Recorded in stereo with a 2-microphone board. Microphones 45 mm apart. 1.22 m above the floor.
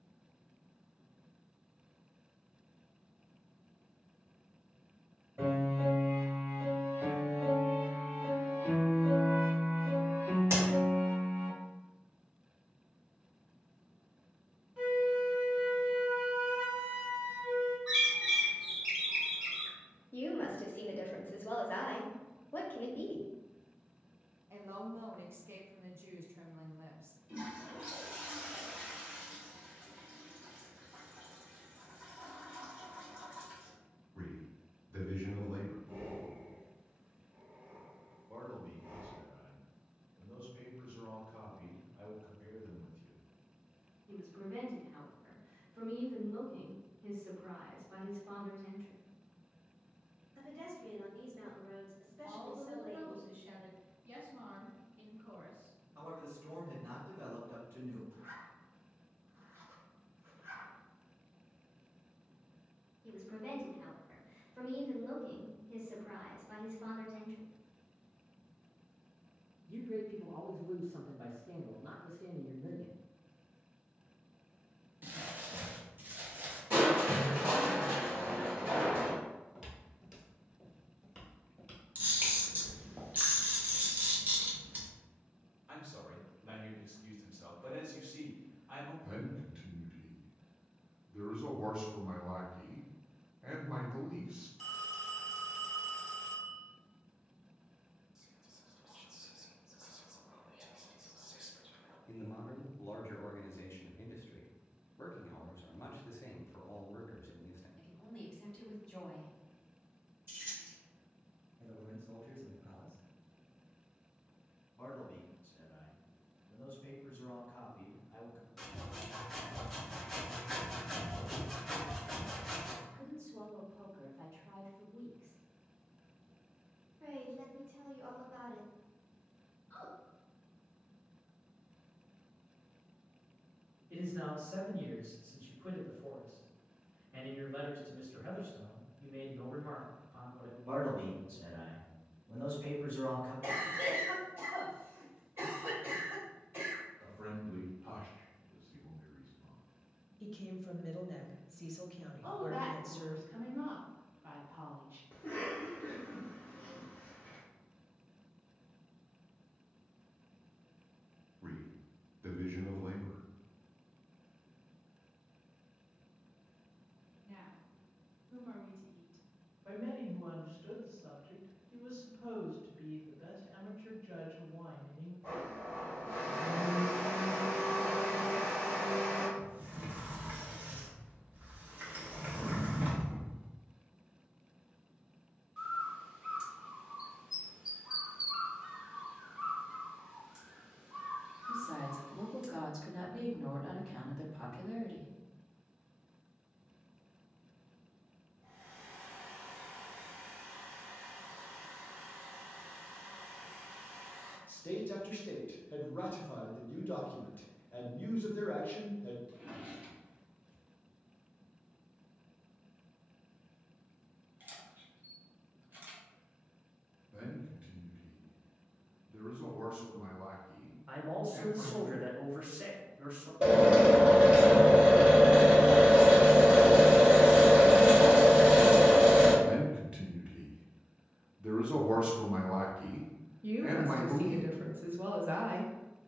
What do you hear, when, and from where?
5.4 s a piano: 75° right (ahead or behind), 1.4 m
10.5 s a crack: 80° right, 1.0 m
14.8 s a flute: 25° right (ahead or behind), 0.9 m
17.9 s a bird: 5° right (ahead or behind), 0.9 m
20.1 s a woman speaking: 50° left (ahead or behind), 0.6 m
24.5 s a woman speaking: 65° right (ahead or behind), 0.5 m
27.3 s a toilet flushing: 35° right (ahead or behind), 1.4 m
34.1 s a man speaking: 75° right (ahead or behind), 1.5 m
35.9 s breathing: 40° right (ahead or behind), 1.0 m
38.3 s a man speaking: 35° right (ahead or behind), 1.3 m
44.1 s a woman speaking: 70° right (ahead or behind), 1.1 m
50.4 s a woman speaking: 75° right (ahead or behind), 1.3 m
52.2 s a woman speaking: 45° right (ahead or behind), 1.0 m
56.0 s a man speaking: 75° right (ahead or behind), 1.2 m
58.1 s a zipper: 65° right (ahead or behind), 0.7 m
63.0 s a woman speaking: 35° right (ahead or behind), 1.5 m
69.7 s a man speaking: 65° right (ahead or behind), 0.9 m
75.0 s crumpling: 45° right (ahead or behind), 0.5 m
76.7 s crushing: 45° right (ahead or behind), 1.4 m
79.2 s footsteps: 15° right (ahead or behind), 1.3 m; by 81.8 s 15° left (ahead or behind), 1.4 m
82.0 s a camera shutter: 45° right (ahead or behind), 0.7 m
85.7 s a man speaking: 30° right (ahead or behind), 1.3 m
89.0 s a man speaking: 20° right (ahead or behind), 0.8 m
94.6 s a phone ringing: centre (ahead or behind), 1.1 m
98.2 s whispering: 15° right (ahead or behind), 0.6 m
102.1 s a man speaking: 80° left, 0.6 m
107.8 s a woman speaking: 20° left (ahead or behind), 0.9 m
110.3 s keys jangling: 55° right (ahead or behind), 1.3 m
111.6 s a man speaking: 60° right (ahead or behind), 1.2 m
114.8 s a man speaking: 35° left (ahead or behind), 0.9 m
118.6 s sawing: 5° left (ahead or behind), 0.6 m
122.8 s a woman speaking: 85° right, 1.2 m
127.0 s a woman speaking: 75° right (ahead or behind), 1.7 m
129.7 s a woman speaking: 40° left (ahead or behind), 0.5 m
133.9 s a man speaking: 60° right (ahead or behind), 1.2 m
140.7 s a man speaking: 65° right (ahead or behind), 1.2 m
143.4 s a cough: 50° right (ahead or behind), 1.4 m
147.0 s a man speaking: 45° right (ahead or behind), 0.8 m
150.2 s a woman speaking: centre (ahead or behind), 0.6 m
152.2 s a woman speaking: 65° right (ahead or behind), 1.2 m
155.1 s a cough: 40° left (ahead or behind), 0.7 m
161.4 s a man speaking: 60° right (ahead or behind), 0.6 m
167.2 s a woman speaking: 25° right (ahead or behind), 0.9 m
169.7 s a woman speaking: 65° right (ahead or behind), 1.4 m
175.2 s a blender: 65° right (ahead or behind), 1.7 m
179.4 s a sliding door: 45° right (ahead or behind), 0.7 m
185.6 s a bird: 15° right (ahead or behind), 0.7 m
191.5 s a woman speaking: 15° right (ahead or behind), 1.2 m
198.4 s a hair dryer: 65° right (ahead or behind), 1.4 m
204.5 s a man speaking: 40° left (ahead or behind), 0.8 m
209.3 s a drawer: 30° right (ahead or behind), 0.8 m
214.4 s a camera shutter: 50° right (ahead or behind), 0.6 m
217.1 s a man speaking: 25° right (ahead or behind), 0.8 m
220.9 s a man speaking: 35° right (ahead or behind), 1.0 m
223.4 s a drill: 25° right (ahead or behind), 0.8 m
229.4 s a man speaking: 20° right (ahead or behind), 0.6 m
233.4 s a woman speaking: 45° right (ahead or behind), 0.5 m